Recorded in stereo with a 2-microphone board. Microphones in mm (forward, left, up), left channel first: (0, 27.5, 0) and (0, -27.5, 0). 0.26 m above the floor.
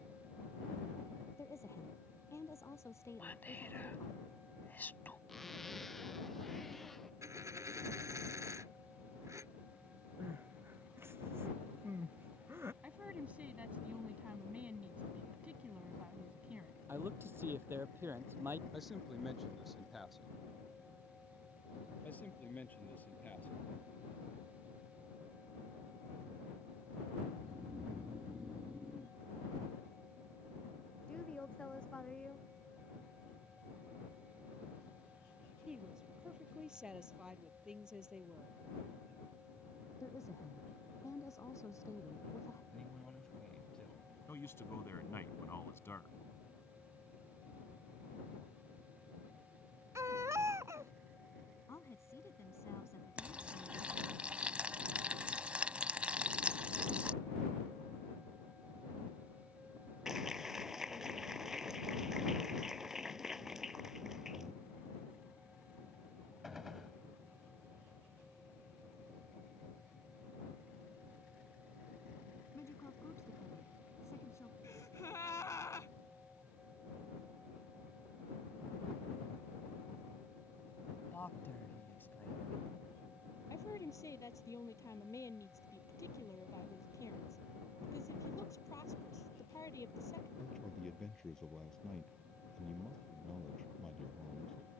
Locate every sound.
1.4 s a woman speaking: 55° left (ahead or behind)
3.2 s whispering: 35° left (ahead or behind)
5.3 s a zipper: 5° left (ahead or behind)
7.2 s a dropped coin: 65° right (ahead or behind)
10.2 s crying: 45° right (ahead or behind)
12.8 s a woman speaking: 25° right (ahead or behind)
16.9 s a man speaking: 45° right (ahead or behind)
18.7 s a man speaking: 5° right (ahead or behind)
22.0 s a man speaking: 30° left (ahead or behind)
27.3 s snoring: 15° right (ahead or behind)
31.1 s a woman speaking: 20° left (ahead or behind)
35.7 s a woman speaking: 15° right (ahead or behind)
40.0 s a woman speaking: 65° left (ahead or behind)
42.7 s a man speaking: 10° left (ahead or behind)
44.3 s a man speaking: 50° left (ahead or behind)
50.0 s a baby crying: 65° right (ahead or behind)
51.7 s a woman speaking: 55° left (ahead or behind)
53.2 s frying: 20° right (ahead or behind)
60.0 s a clap: 10° right (ahead or behind)
66.4 s a gunshot: 5° right (ahead or behind)
72.5 s a woman speaking: 60° left (ahead or behind)
74.6 s a gasp: 70° left (ahead or behind)
81.1 s a man speaking: 40° left (ahead or behind)
83.5 s a woman speaking: 75° left (ahead or behind)
90.4 s a man speaking: 10° left (ahead or behind)